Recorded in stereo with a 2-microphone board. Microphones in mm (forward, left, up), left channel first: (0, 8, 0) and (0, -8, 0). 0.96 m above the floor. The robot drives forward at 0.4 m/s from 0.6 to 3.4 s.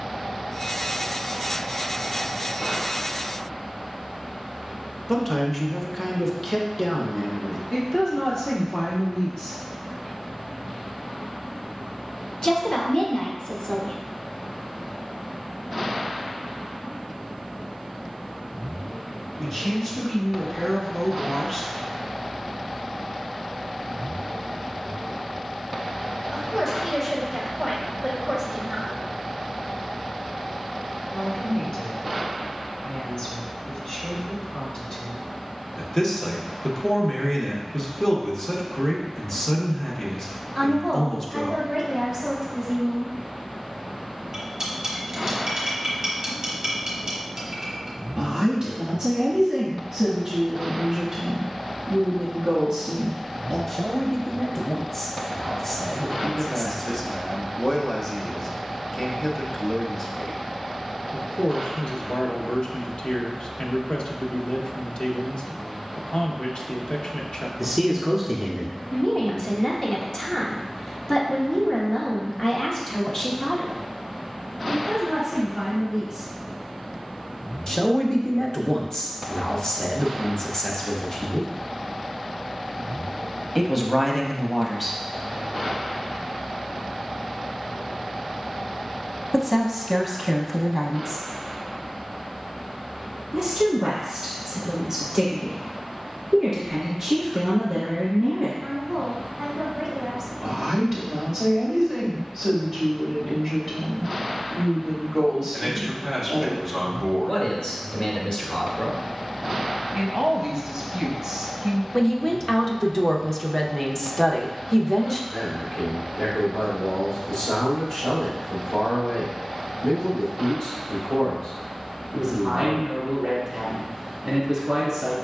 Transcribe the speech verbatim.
Sometimes you have kind of kept down manually. It does not signify in the least. Just about midnight, said Sylvia. We chanced to be near a pair of low bars. Of course, Peter should have kept quiet, but of course he did not. Well, he may did, I answered, with a shadowed promptitude. At this sight, the poor marionette was filled with such great and sudden happiness. On the whole, I feel greatly out of sorts this evening. I did not say anything, said the Jew in a measured tone. Reuben Goldstein. Before we begin at once, I'll say even as this man, loyal as he is, came hither to learn his fate. Of course, Missus Bartle burst into tears and requested to be led from the table instantly, upon which the affectionate chuckle. The sea is close to Haven. Miriam said nothing at the time, but when we were alone, I asked her what she thought of it. It does not signify in the least. Shall we begin at once? Ralph said when success was achieved. It was writhing in the waters. But Sam scarce cared for their guidance. Mister West, said Louise with dignity, we are dependent chiefly on the literary merit. On the whole, I feel greatly out of sorts. I did not say anything, said the Jew in an injured tone. Reuben Goldstein. An extra passenger was on board. What is? Demanded Mister Hofbrook. In all these disputes, he... When he went out of the door of Mister Redmayne's study, he ventured... Then there came, echoed by the walls, the sound of shouting from far away, mingled with hoots and chorus. It was a fine, noble red tabby, and it was quite a sight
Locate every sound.
5.1 s a man speaking: 15° left (ahead or behind), 0.7 m
7.7 s a woman speaking: 50° left (ahead or behind), 1.4 m
12.4 s a woman speaking: 65° left (ahead or behind), 0.9 m
19.4 s a man speaking: 30° left (ahead or behind), 1.5 m
26.3 s a woman speaking: centre (ahead or behind), 1.2 m
31.1 s a woman speaking: 65° left (ahead or behind), 2 m
35.8 s a man speaking: 30° left (ahead or behind), 0.9 m
40.5 s a woman speaking: 5° right (ahead or behind), 1.7 m
44.3 s cutlery clinking: 30° right (ahead or behind), 1.2 m
48.2 s a woman speaking: 30° right (ahead or behind), 1.2 m
53.7 s a man speaking: 10° left (ahead or behind), 0.5 m
56.2 s a man speaking: 25° left (ahead or behind), 0.7 m
61.1 s a man speaking: 70° left (ahead or behind), 0.7 m
67.6 s a man speaking: 10° right (ahead or behind), 0.9 m
68.9 s a woman speaking: 40° left (ahead or behind), 1.0 m
74.7 s a woman speaking: 20° right (ahead or behind), 1.6 m
77.7 s a man speaking: 40° left (ahead or behind), 0.7 m
83.5 s a man speaking: centre (ahead or behind), 0.6 m
89.3 s a woman speaking: 5° right (ahead or behind), 0.5 m
93.3 s a woman speaking: 30° right (ahead or behind), 1.6 m
98.6 s a woman speaking: 25° right (ahead or behind), 0.8 m
100.4 s a woman speaking: centre (ahead or behind), 2 m
105.5 s a man speaking: 15° left (ahead or behind), 1.3 m
107.3 s a man speaking: 60° left (ahead or behind), 1.6 m
109.9 s a woman speaking: 30° right (ahead or behind), 0.9 m
111.9 s a woman speaking: 20° left (ahead or behind), 0.6 m
115.3 s a man speaking: 65° left (ahead or behind), 2 m
122.2 s a man speaking: 30° right (ahead or behind), 1.7 m